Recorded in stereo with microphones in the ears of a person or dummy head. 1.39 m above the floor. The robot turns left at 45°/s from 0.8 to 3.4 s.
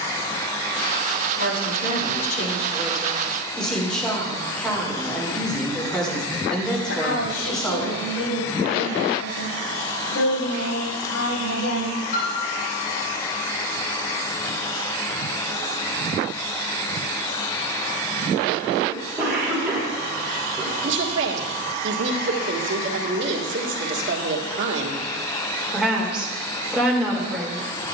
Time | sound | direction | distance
1.4 | a woman speaking | 95° left | 3 m
6.9 | a woman speaking | 75° left (ahead or behind) | 1.5 m
12.1 | a piano | 60° left (ahead or behind) | 4 m
18.9 | a cough | 10° right (ahead or behind) | 3.5 m
20.8 | a woman speaking | 75° right (ahead or behind) | 1.8 m
25.7 | a woman speaking | 5° right (ahead or behind) | 2.5 m